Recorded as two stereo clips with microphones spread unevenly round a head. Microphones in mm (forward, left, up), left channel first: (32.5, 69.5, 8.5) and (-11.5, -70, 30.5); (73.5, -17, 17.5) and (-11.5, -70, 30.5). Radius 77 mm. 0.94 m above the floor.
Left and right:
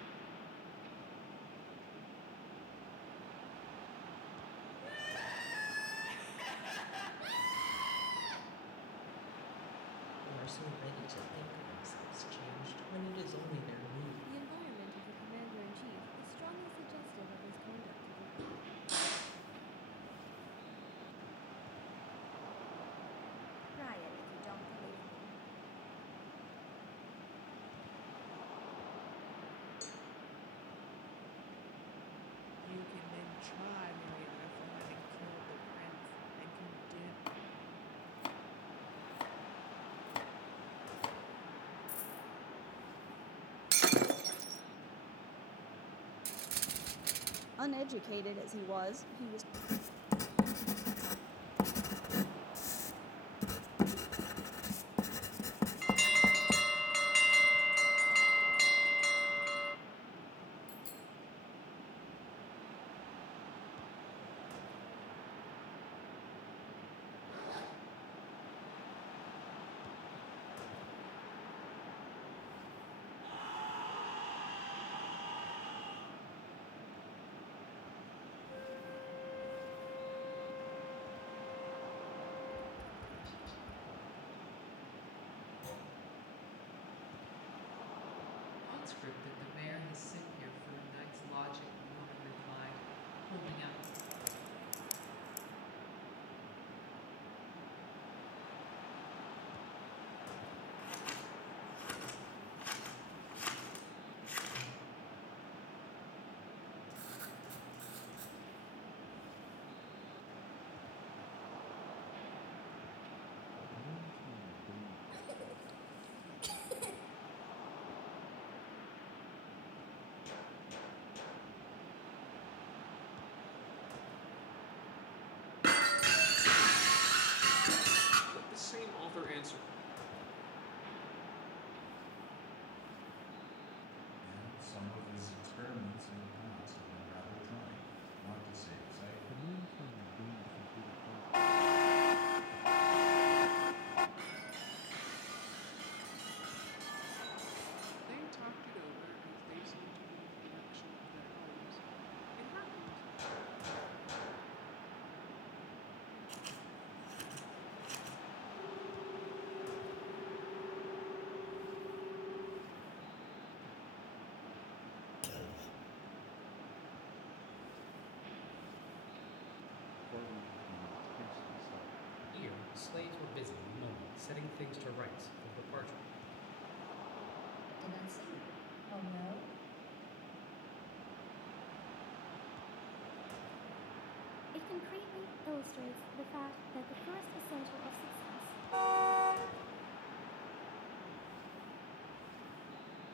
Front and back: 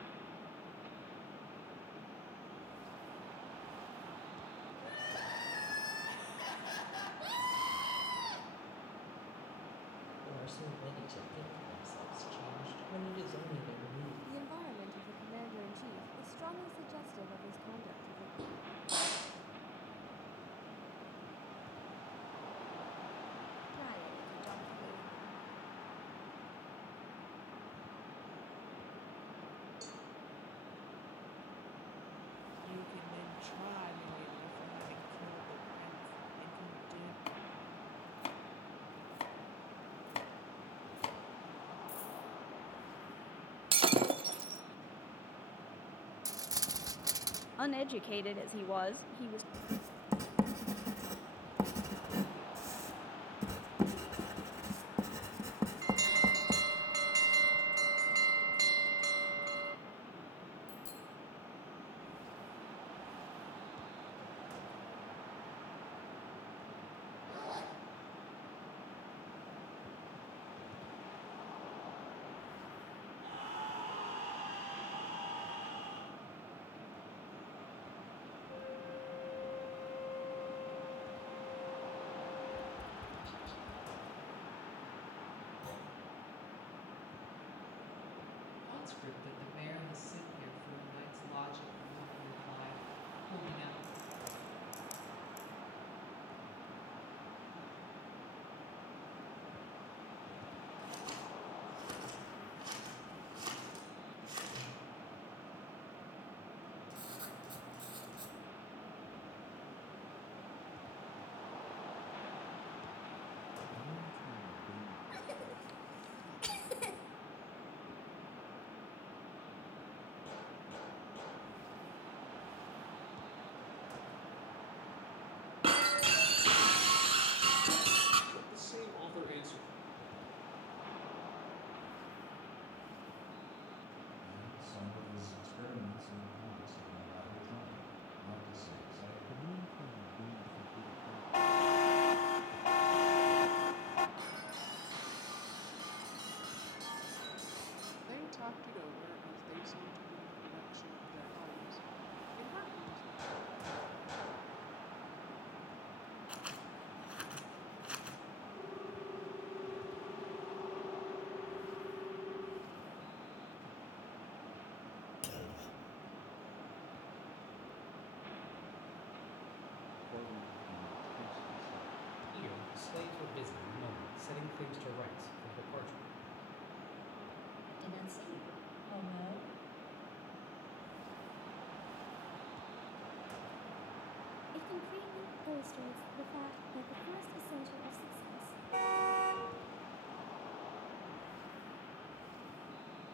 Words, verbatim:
When it is only their belief. The environment of the Commander-in-Chief is strongly suggestive of his conduct. Try it if you don't believe me. You can then try me later for having killed the prince and condemned. Uneducated as he was, he was... Unscripted, the mayor has sit here for a night's lodging, the woman replied, holding out. Answer. Some of his experiments in the past have been rather trying, not to say They talked it over as they seemed to be in the direction of their homes. It happened. Here, the slaves were busy in the moment, setting things to rights for departure. Didn't see. Oh no. It concretely illustrates the fact that the first essential of success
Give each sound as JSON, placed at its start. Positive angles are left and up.
{"t": 4.8, "sound": "crying", "azimuth_deg": -15, "distance_m": 4.0}
{"t": 7.2, "sound": "a scream", "azimuth_deg": -110, "distance_m": 5.0}
{"t": 10.1, "sound": "a woman speaking", "azimuth_deg": 80, "distance_m": 4.0}
{"t": 14.3, "sound": "a woman speaking", "azimuth_deg": -90, "distance_m": 1.0}
{"t": 18.4, "sound": "a crack", "azimuth_deg": -110, "distance_m": 5.0}
{"t": 23.8, "sound": "a woman speaking", "azimuth_deg": 0, "distance_m": 1.9}
{"t": 29.8, "sound": "a cowbell", "azimuth_deg": 145, "distance_m": 1.8}
{"t": 32.6, "sound": "a woman speaking", "azimuth_deg": -145, "distance_m": 1.1}
{"t": 37.3, "sound": "chopping", "azimuth_deg": 15, "distance_m": 1.9}
{"t": 41.9, "sound": "a dropped coin", "azimuth_deg": 80, "distance_m": 3.0}
{"t": 43.7, "sound": "breaking glass", "azimuth_deg": -125, "distance_m": 0.8}
{"t": 46.2, "sound": "crumpling", "azimuth_deg": -90, "distance_m": 0.7}
{"t": 47.6, "sound": "a woman speaking", "azimuth_deg": -35, "distance_m": 0.6}
{"t": 49.5, "sound": "writing", "azimuth_deg": 140, "distance_m": 1.0}
{"t": 55.8, "sound": "an alarm", "azimuth_deg": 155, "distance_m": 1.1}
{"t": 60.7, "sound": "a bicycle bell", "azimuth_deg": 45, "distance_m": 4.5}
{"t": 67.3, "sound": "a zipper", "azimuth_deg": -100, "distance_m": 6.5}
{"t": 73.2, "sound": "a scream", "azimuth_deg": -160, "distance_m": 4.0}
{"t": 78.5, "sound": "a flute", "azimuth_deg": 45, "distance_m": 7.0}
{"t": 82.5, "sound": "tapping", "azimuth_deg": 5, "distance_m": 2.5}
{"t": 85.6, "sound": "a clunk", "azimuth_deg": 145, "distance_m": 9.0}
{"t": 88.6, "sound": "a woman speaking", "azimuth_deg": 65, "distance_m": 7.0}
{"t": 93.8, "sound": "a crack", "azimuth_deg": 110, "distance_m": 1.9}
{"t": 100.8, "sound": "scissors", "azimuth_deg": 150, "distance_m": 3.0}
{"t": 106.9, "sound": "writing", "azimuth_deg": -105, "distance_m": 4.0}
{"t": 113.7, "sound": "a man speaking", "azimuth_deg": -20, "distance_m": 1.1}
{"t": 115.1, "sound": "a cough", "azimuth_deg": -50, "distance_m": 3.5}
{"t": 120.2, "sound": "a gunshot", "azimuth_deg": 115, "distance_m": 4.0}
{"t": 125.6, "sound": "breaking glass", "azimuth_deg": -130, "distance_m": 2.0}
{"t": 128.3, "sound": "a man speaking", "azimuth_deg": 160, "distance_m": 3.0}
{"t": 134.2, "sound": "a man speaking", "azimuth_deg": 145, "distance_m": 5.0}
{"t": 139.3, "sound": "a man speaking", "azimuth_deg": 70, "distance_m": 0.6}
{"t": 141.3, "sound": "a buzzer", "azimuth_deg": 35, "distance_m": 0.7}
{"t": 144.2, "sound": "breaking glass", "azimuth_deg": -100, "distance_m": 4.0}
{"t": 148.0, "sound": "a woman speaking", "azimuth_deg": -90, "distance_m": 1.9}
{"t": 153.2, "sound": "a gunshot", "azimuth_deg": 120, "distance_m": 7.0}
{"t": 156.3, "sound": "scissors", "azimuth_deg": -70, "distance_m": 2.5}
{"t": 158.6, "sound": "a ringtone", "azimuth_deg": -60, "distance_m": 9.5}
{"t": 165.2, "sound": "a clunk", "azimuth_deg": 25, "distance_m": 0.7}
{"t": 170.0, "sound": "a man speaking", "azimuth_deg": -150, "distance_m": 1.5}
{"t": 172.3, "sound": "a man speaking", "azimuth_deg": 70, "distance_m": 3.5}
{"t": 177.7, "sound": "a woman speaking", "azimuth_deg": 5, "distance_m": 5.5}
{"t": 184.5, "sound": "a woman speaking", "azimuth_deg": 170, "distance_m": 1.7}
{"t": 188.7, "sound": "a car horn", "azimuth_deg": -170, "distance_m": 2.5}